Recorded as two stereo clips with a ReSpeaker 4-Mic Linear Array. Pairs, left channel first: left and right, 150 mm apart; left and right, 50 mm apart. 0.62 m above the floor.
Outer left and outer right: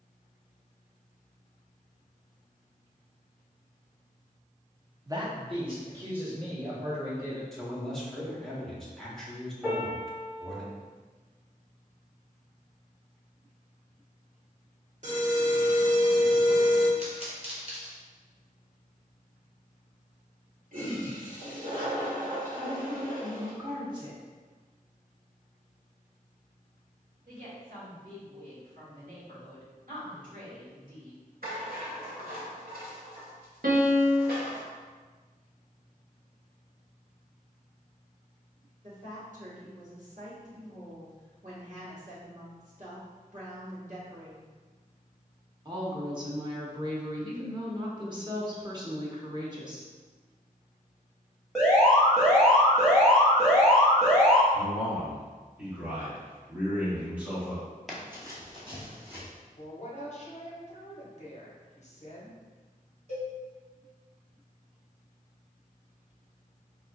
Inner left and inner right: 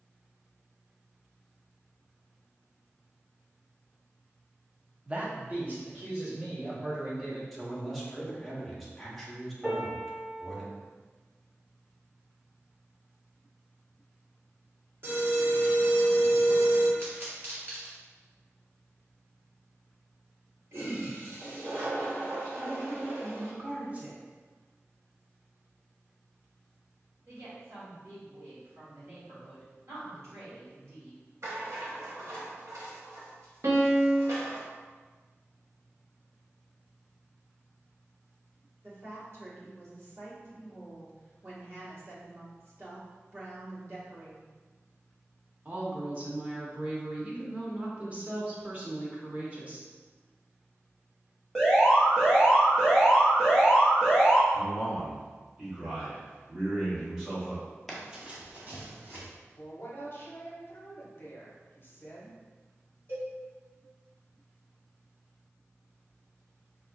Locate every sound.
5.1 s a man speaking: 20° right (ahead or behind), 0.5 m; by 7.4 s 35° right (ahead or behind), 3.5 m
7.5 s a man speaking: 5° left (ahead or behind), 0.9 m
9.6 s a piano: 20° right (ahead or behind), 1.8 m
15.0 s an alarm: 55° right (ahead or behind), 1.0 m
17.0 s a pop: 45° right (ahead or behind), 1.6 m
20.7 s a toilet flushing: 65° right (ahead or behind), 1.4 m
22.5 s a woman speaking: 30° right (ahead or behind), 0.9 m
27.3 s a woman speaking: 65° right (ahead or behind), 1.6 m
31.4 s a rattle: 80° right, 1.0 m
33.6 s a piano: 65° right (ahead or behind), 0.6 m
38.8 s a woman speaking: 55° right (ahead or behind), 1.3 m
45.6 s a woman speaking: 30° right (ahead or behind), 0.8 m
51.5 s an alarm: 5° right (ahead or behind), 1.4 m
54.5 s a man speaking: 10° right (ahead or behind), 2.0 m
57.9 s running footsteps: centre (ahead or behind), 0.8 m; by 59.3 s 45° right (ahead or behind), 2.0 m
59.6 s a woman speaking: 50° left (ahead or behind), 0.9 m
63.1 s a cowbell: 50° right (ahead or behind), 1.8 m